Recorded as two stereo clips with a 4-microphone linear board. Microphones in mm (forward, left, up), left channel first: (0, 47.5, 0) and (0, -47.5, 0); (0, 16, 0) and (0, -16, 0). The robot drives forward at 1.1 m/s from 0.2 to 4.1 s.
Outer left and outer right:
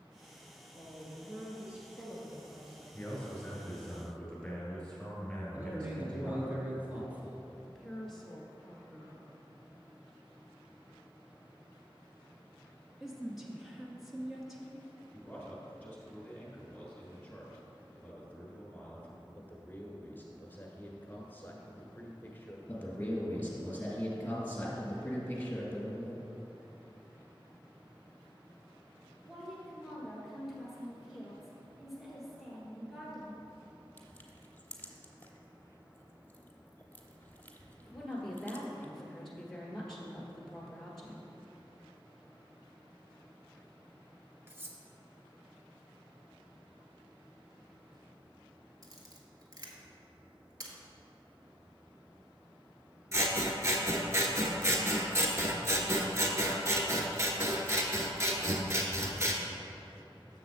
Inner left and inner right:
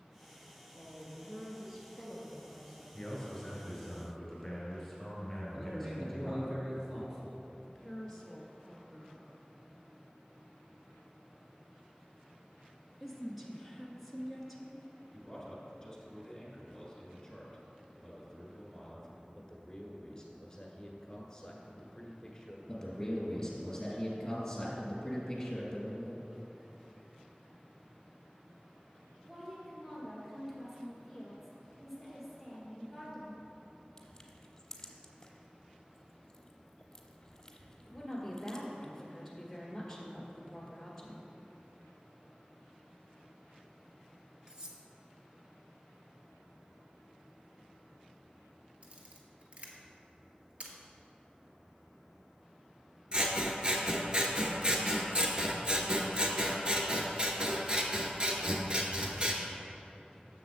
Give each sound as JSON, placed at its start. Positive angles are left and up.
{"t": 0.8, "sound": "a woman speaking", "side_deg": -10, "distance_m": 1.6}
{"t": 2.9, "sound": "a man speaking", "side_deg": 15, "distance_m": 1.8}
{"t": 5.5, "sound": "a man speaking", "side_deg": -15, "distance_m": 1.9}
{"t": 7.6, "sound": "a woman speaking", "side_deg": 5, "distance_m": 1.1}
{"t": 13.0, "sound": "a woman speaking", "side_deg": -5, "distance_m": 1.2}
{"t": 15.1, "sound": "a man speaking", "side_deg": 15, "distance_m": 1.7}
{"t": 19.3, "sound": "a man speaking", "side_deg": 20, "distance_m": 1.1}
{"t": 22.7, "sound": "a man speaking", "side_deg": 20, "distance_m": 2.0}
{"t": 29.2, "sound": "a woman speaking", "side_deg": 0, "distance_m": 1.9}
{"t": 34.0, "sound": "crushing", "side_deg": 20, "distance_m": 0.7}
{"t": 37.9, "sound": "a woman speaking", "side_deg": 5, "distance_m": 1.9}
{"t": 44.5, "sound": "cutlery clinking", "side_deg": -25, "distance_m": 0.7}
{"t": 48.8, "sound": "a camera shutter", "side_deg": -45, "distance_m": 1.0}
{"t": 53.1, "sound": "scissors", "side_deg": -35, "distance_m": 0.8}